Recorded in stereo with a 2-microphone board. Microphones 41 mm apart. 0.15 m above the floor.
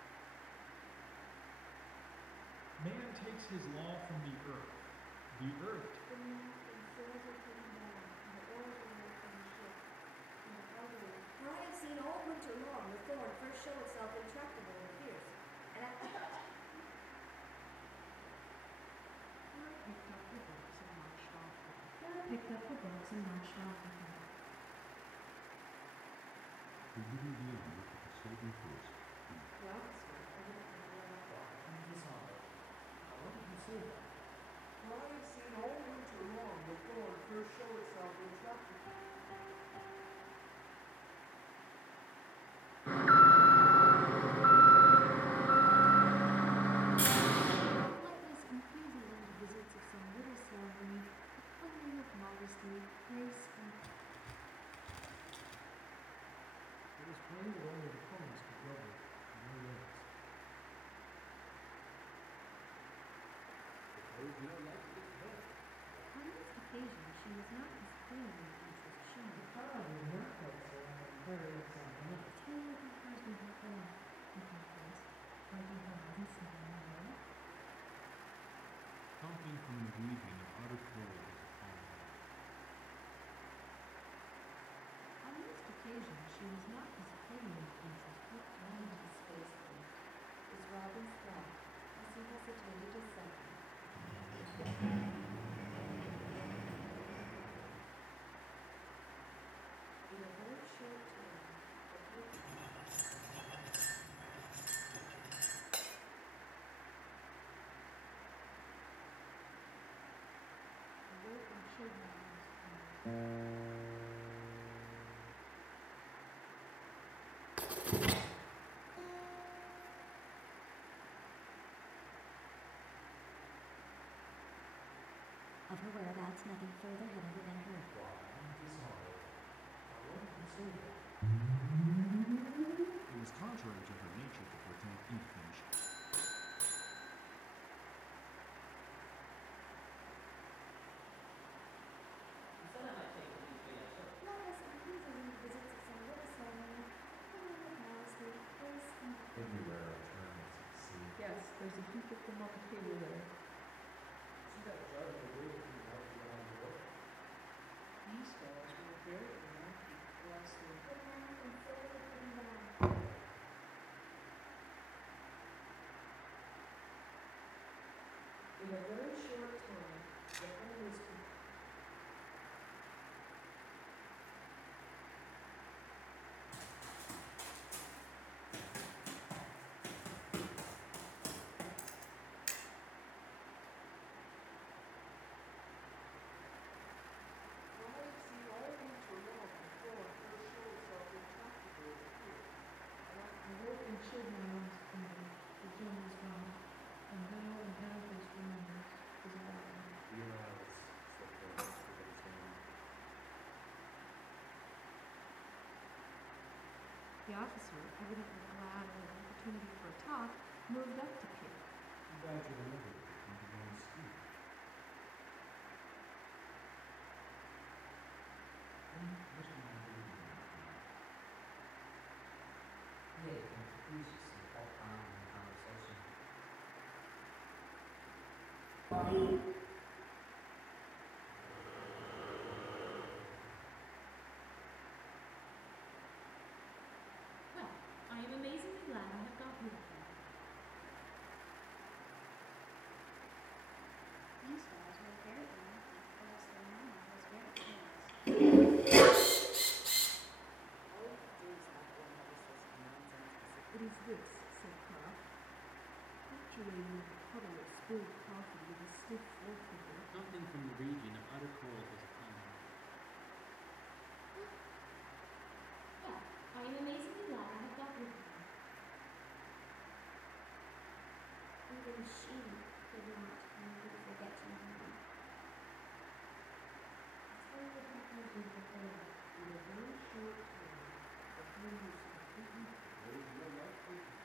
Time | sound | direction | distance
2.8 | a man speaking | 30° right (ahead or behind) | 2.5 m
6.1 | a woman speaking | 25° left (ahead or behind) | 4 m
11.4 | a woman speaking | 60° left (ahead or behind) | 3 m
16.0 | a cough | 80° left | 8.5 m
19.5 | a woman speaking | 30° left (ahead or behind) | 1.7 m
22.0 | a woman speaking | 20° left (ahead or behind) | 1.9 m
26.9 | a man speaking | 20° left (ahead or behind) | 1.5 m
29.6 | a woman speaking | 15° left (ahead or behind) | 6.5 m
31.3 | a man speaking | 70° left (ahead or behind) | 6 m
34.8 | a woman speaking | 75° left (ahead or behind) | 7.5 m
38.8 | a piano | 55° left (ahead or behind) | 2.5 m
42.9 | an alarm | 50° left (ahead or behind) | 1.7 m
48.0 | a woman speaking | 30° right (ahead or behind) | 1.2 m
53.8 | a crack | 20° left (ahead or behind) | 1.6 m
57.0 | a man speaking | 35° left (ahead or behind) | 2 m
64.0 | a man speaking | 10° left (ahead or behind) | 3 m
66.1 | a woman speaking | 45° left (ahead or behind) | 1.6 m
69.4 | a woman speaking | 70° left (ahead or behind) | 4.5 m
72.3 | a woman speaking | 25° right (ahead or behind) | 2 m
79.2 | a man speaking | 10° left (ahead or behind) | 1.2 m
85.2 | a woman speaking | 15° right (ahead or behind) | 1.6 m
88.3 | a woman speaking | 10° left (ahead or behind) | 5.5 m
94.0 | a sliding door | 25° left (ahead or behind) | 0.9 m
100.1 | a woman speaking | 65° left (ahead or behind) | 3 m
102.3 | cutlery clinking | 25° right (ahead or behind) | 1.9 m
105.7 | breaking glass | 25° right (ahead or behind) | 0.9 m
111.1 | a woman speaking | 35° left (ahead or behind) | 2 m
113.0 | a guitar | 55° left (ahead or behind) | 1.0 m
117.6 | writing | 35° right (ahead or behind) | 1.9 m
119.0 | a guitar | 10° left (ahead or behind) | 4 m
125.7 | a woman speaking | 20° right (ahead or behind) | 1.0 m
127.9 | a man speaking | 5° left (ahead or behind) | 6 m
131.2 | a whoosh | 20° right (ahead or behind) | 2.5 m
133.1 | a man speaking | 10° left (ahead or behind) | 1.1 m
135.7 | a buzzer | 45° left (ahead or behind) | 4.5 m
142.6 | a man speaking | 35° left (ahead or behind) | 6 m
144.2 | a woman speaking | 70° left (ahead or behind) | 4.5 m
149.3 | a man speaking | 75° left (ahead or behind) | 6 m
151.2 | a woman speaking | 25° right (ahead or behind) | 2.5 m
154.4 | a man speaking | 65° left (ahead or behind) | 8.5 m
158.1 | a woman speaking | 15° right (ahead or behind) | 3 m
160.9 | a woman speaking | 60° left (ahead or behind) | 6.5 m
162.8 | knocking | 25° right (ahead or behind) | 0.8 m
168.6 | a woman speaking | 10° left (ahead or behind) | 6 m
170.3 | crumpling | 10° left (ahead or behind) | 2.5 m
176.5 | running footsteps | 90° left | 9 m
181.8 | a camera shutter | 20° left (ahead or behind) | 3 m
187.8 | a woman speaking | 20° left (ahead or behind) | 4.5 m
193.4 | a woman speaking | 25° left (ahead or behind) | 3.5 m
200.1 | a man speaking | 60° right (ahead or behind) | 2.5 m
201.6 | keys jangling | centre (ahead or behind) | 0.9 m
207.3 | a woman speaking | 20° left (ahead or behind) | 1.3 m
212.1 | a man speaking | 45° left (ahead or behind) | 7 m
218.9 | a man speaking | 25° left (ahead or behind) | 6 m
223.2 | a man speaking | 75° left (ahead or behind) | 8.5 m
228.9 | a toilet flushing | 50° right (ahead or behind) | 2 m
231.3 | breathing | 60° left (ahead or behind) | 5.5 m
237.5 | a woman speaking | 45° left (ahead or behind) | 2.5 m
244.4 | a woman speaking | 10° right (ahead or behind) | 1.7 m
247.6 | a toilet flushing | 30° left (ahead or behind) | 4 m
249.1 | a drill | 15° left (ahead or behind) | 3.5 m
250.9 | a woman speaking | 65° right (ahead or behind) | 3 m
253.7 | a woman speaking | 45° right (ahead or behind) | 1.8 m
260.1 | a man speaking | 15° right (ahead or behind) | 1.6 m
264.3 | a gasp | 25° right (ahead or behind) | 1.3 m
266.0 | a woman speaking | 60° left (ahead or behind) | 4.5 m
271.7 | a woman speaking | 60° left (ahead or behind) | 3 m
277.3 | a woman speaking | 70° left (ahead or behind) | 8.5 m
279.4 | a woman speaking | 50° left (ahead or behind) | 2.5 m
282.8 | a man speaking | 35° left (ahead or behind) | 5 m